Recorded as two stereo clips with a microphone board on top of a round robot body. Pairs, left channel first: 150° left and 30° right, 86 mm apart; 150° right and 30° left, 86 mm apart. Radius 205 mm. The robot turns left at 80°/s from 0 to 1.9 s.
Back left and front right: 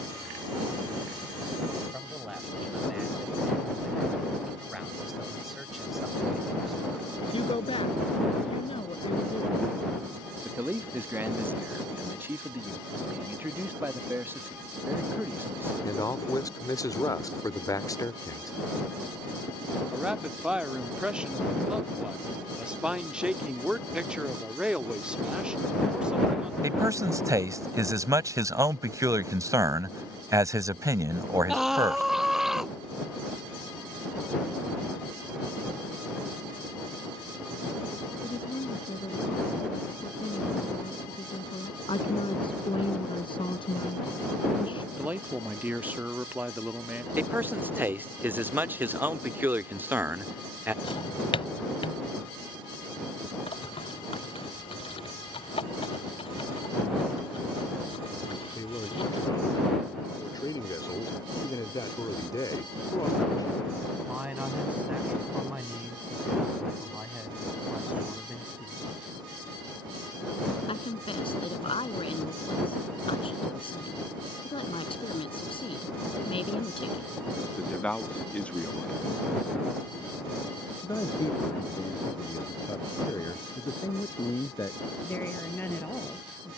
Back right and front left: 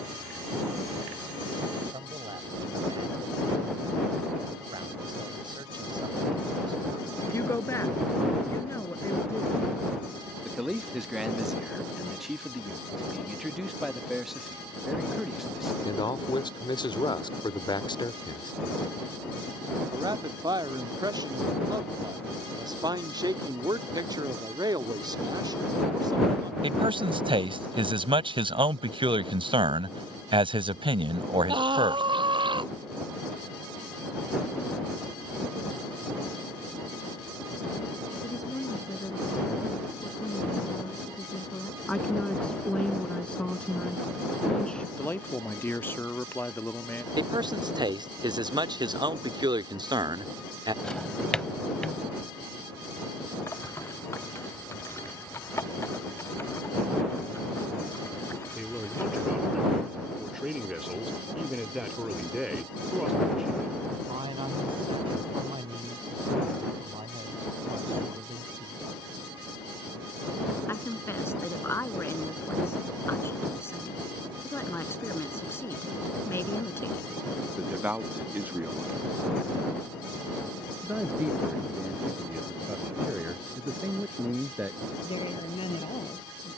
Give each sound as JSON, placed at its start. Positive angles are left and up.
{"t": 1.9, "sound": "a man speaking", "azimuth_deg": 55}
{"t": 7.2, "sound": "a woman speaking", "azimuth_deg": 155}
{"t": 10.4, "sound": "a man speaking", "azimuth_deg": -50}
{"t": 15.8, "sound": "a man speaking", "azimuth_deg": -165}
{"t": 19.9, "sound": "a man speaking", "azimuth_deg": 45}
{"t": 26.6, "sound": "a man speaking", "azimuth_deg": 20}
{"t": 31.5, "sound": "a scream", "azimuth_deg": 55}
{"t": 38.2, "sound": "a woman speaking", "azimuth_deg": 165}
{"t": 41.9, "sound": "a woman speaking", "azimuth_deg": 130}
{"t": 45.0, "sound": "a man speaking", "azimuth_deg": -95}
{"t": 47.1, "sound": "a man speaking", "azimuth_deg": 35}
{"t": 50.8, "sound": "a drawer", "azimuth_deg": 130}
{"t": 53.5, "sound": "a bird", "azimuth_deg": 150}
{"t": 58.5, "sound": "a man speaking", "azimuth_deg": 115}
{"t": 64.1, "sound": "a man speaking", "azimuth_deg": 45}
{"t": 70.7, "sound": "a woman speaking", "azimuth_deg": 150}
{"t": 77.6, "sound": "a man speaking", "azimuth_deg": 85}
{"t": 80.8, "sound": "a man speaking", "azimuth_deg": 105}
{"t": 85.0, "sound": "a woman speaking", "azimuth_deg": -145}